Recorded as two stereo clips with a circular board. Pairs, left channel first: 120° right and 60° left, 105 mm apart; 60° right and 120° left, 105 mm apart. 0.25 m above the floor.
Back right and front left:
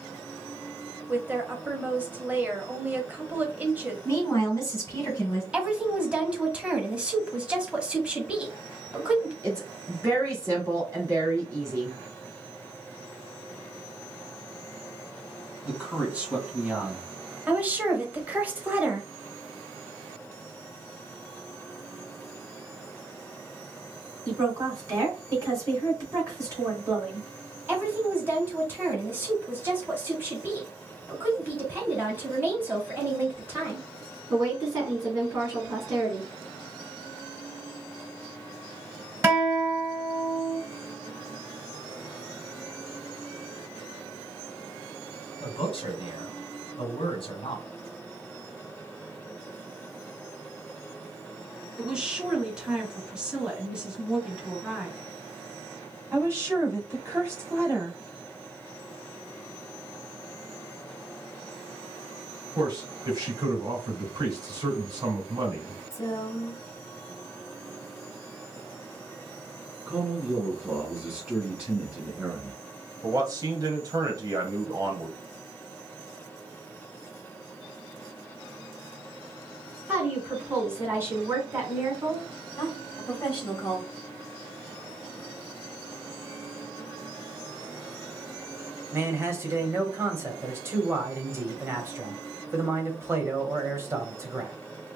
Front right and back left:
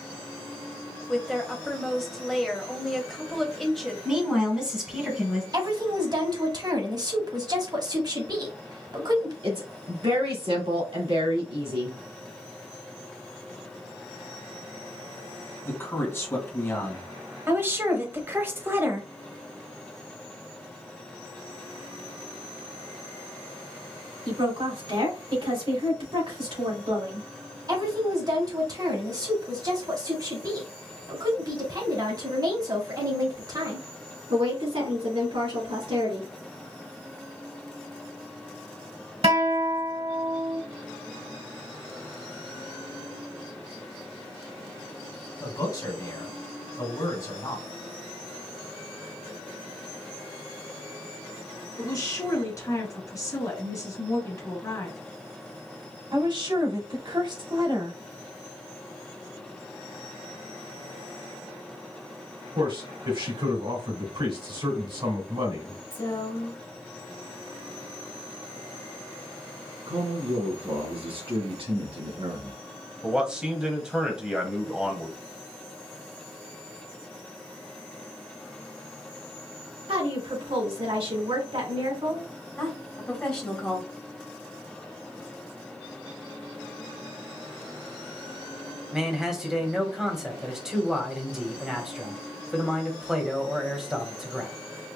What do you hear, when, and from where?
1.1 s a woman speaking: 25° left, 0.9 m
4.0 s a woman speaking: 165° right, 1.7 m
5.5 s a woman speaking: 135° left, 1.3 m
9.4 s a woman speaking: 115° left, 2.5 m
15.7 s a man speaking: 10° right, 1.6 m
17.5 s a woman speaking: 105° left, 0.9 m
24.2 s a woman speaking: 110° left, 3 m
27.7 s a woman speaking: 120° left, 1.8 m
34.3 s a woman speaking: 105° left, 3 m
39.2 s a guitar: 125° left, 3.5 m
45.4 s a man speaking: 100° right, 1.7 m
51.8 s a woman speaking: 20° right, 1.7 m
56.1 s a woman speaking: 115° left, 2 m
62.5 s a man speaking: 105° left, 2 m
65.9 s a woman speaking: 80° right, 1.8 m
69.9 s a man speaking: 135° left, 2.5 m
73.0 s a man speaking: 45° left, 1.3 m
79.9 s a woman speaking: 125° left, 2 m
82.6 s a woman speaking: 120° right, 1.5 m
88.9 s a man speaking: 40° left, 1.1 m